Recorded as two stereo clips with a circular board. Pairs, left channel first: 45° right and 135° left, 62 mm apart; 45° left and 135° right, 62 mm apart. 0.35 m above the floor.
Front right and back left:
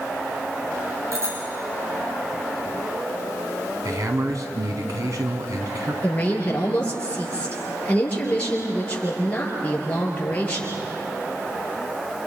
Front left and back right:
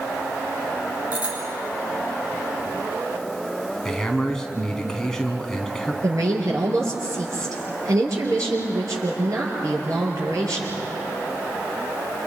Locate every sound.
1.1 s a bicycle bell: 165° left, 7 m
3.9 s a man speaking: 125° left, 3 m
6.0 s a woman speaking: 110° right, 7 m